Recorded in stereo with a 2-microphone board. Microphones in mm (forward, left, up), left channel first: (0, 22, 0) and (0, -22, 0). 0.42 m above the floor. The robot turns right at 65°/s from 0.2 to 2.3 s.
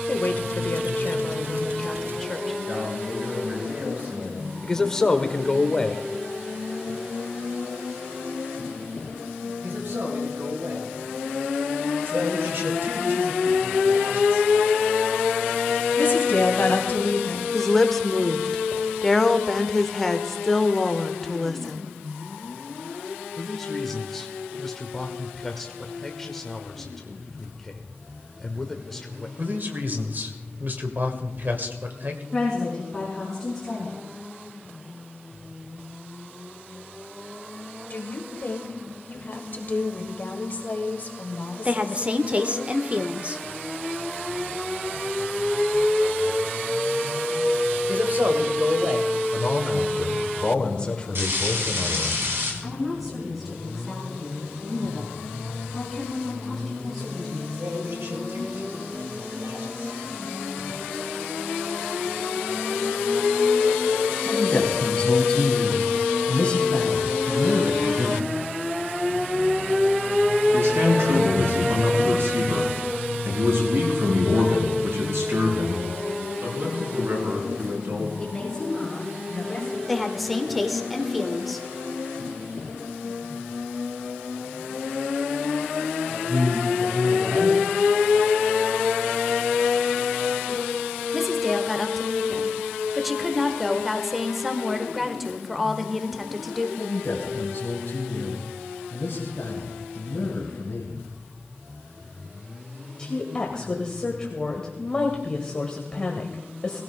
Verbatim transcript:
We're waiting for the other camera in the Catholic Church. Because if so, we can go away. Because if so, we can go away. Missus Gale got up to leave him. His lips moved. Darrell bent his head still lower to listen. For these reasons, Mister Bachman passed but anxious hours until evening came, and with it Mister Wet. For these reasons, Mister Bachman passed but anxious. Translated by Constance Bennett. Do you think you have to do with galley slaves or novices? They had the same tastes and feelings. Because if so, we can go away. And all now, Rollin sent for his voice and I went. I'm not certain as to exactly who you know. How can we not talk to you so we can say that you should do you? Having death comes all too near. Missus Bennett, really forgiven. His hand trembled as he hung up the receiver, and he was weak from the organ which had stirred him. But left of the river, he went on. It makes him odd. They had the same tastes and feelings. Missus Dale got up to leave him, but she could not go without saying some word of gratitude for all that he had attempted to do. Death comes all too near. Missus Bennett, murder for me. T X with a search warrant might be a source of panic, especially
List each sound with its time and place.
0.1 s a woman speaking: 45° left, 1.0 m; by 2.6 s straight behind, 1.0 m
2.7 s a man speaking: 35° right (ahead or behind), 6.5 m
4.6 s a man speaking: 15° left (ahead or behind), 1.2 m
9.6 s a man speaking: 60° right (ahead or behind), 5.5 m
12.0 s a man speaking: 60° right (ahead or behind), 3.5 m
16.0 s a woman speaking: 50° left (ahead or behind), 3 m
17.5 s a woman speaking: 5° left (ahead or behind), 0.9 m
23.4 s a man speaking: 5° left (ahead or behind), 1.2 m
29.4 s a man speaking: 50° right (ahead or behind), 1.8 m
32.3 s a woman speaking: 5° left (ahead or behind), 5 m
37.9 s a woman speaking: 40° left (ahead or behind), 2 m
41.6 s a woman speaking: 30° right (ahead or behind), 0.9 m
47.8 s a man speaking: 45° right (ahead or behind), 1.4 m
49.3 s a man speaking: 20° left (ahead or behind), 1.8 m
51.1 s frying: 65° right (ahead or behind), 3.5 m
52.6 s a woman speaking: 5° right (ahead or behind), 3.5 m
57.5 s a man speaking: 75° right (ahead or behind), 9 m
64.2 s a man speaking: 25° left (ahead or behind), 3 m
70.5 s a man speaking: 70° right (ahead or behind), 5.5 m
76.4 s a man speaking: 55° right (ahead or behind), 5.5 m
78.2 s a woman speaking: 15° left (ahead or behind), 6 m
79.9 s a woman speaking: centre (ahead or behind), 1.3 m
86.1 s a man speaking: 65° right (ahead or behind), 7 m
91.1 s a woman speaking: 5° right (ahead or behind), 1.1 m
96.8 s a man speaking: 65° left (ahead or behind), 2.5 m
103.0 s a woman speaking: 20° left (ahead or behind), 1.5 m